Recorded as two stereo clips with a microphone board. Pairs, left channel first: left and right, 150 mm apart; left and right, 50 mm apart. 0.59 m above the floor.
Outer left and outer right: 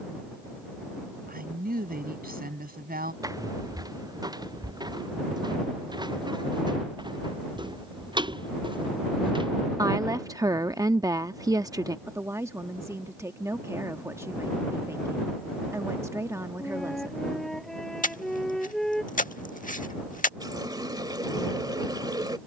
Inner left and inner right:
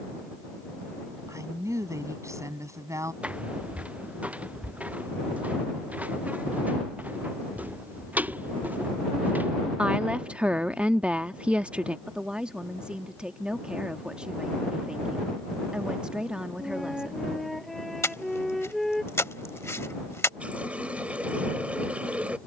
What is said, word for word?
I knew they'd send us a val. I left her and Bath yesterday, but the wise woman seemed to take no care of what she might be thinking, and went straight on with her lesson.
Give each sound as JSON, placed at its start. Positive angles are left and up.
{"t": 1.3, "sound": "a woman speaking", "side_deg": -80}
{"t": 3.2, "sound": "footsteps", "side_deg": -25}
{"t": 9.8, "sound": "a woman speaking", "side_deg": -25}
{"t": 12.1, "sound": "a woman speaking", "side_deg": -20}
{"t": 16.6, "sound": "a flute", "side_deg": 5}
{"t": 18.0, "sound": "breathing", "side_deg": 60}
{"t": 20.4, "sound": "a running tap", "side_deg": -25}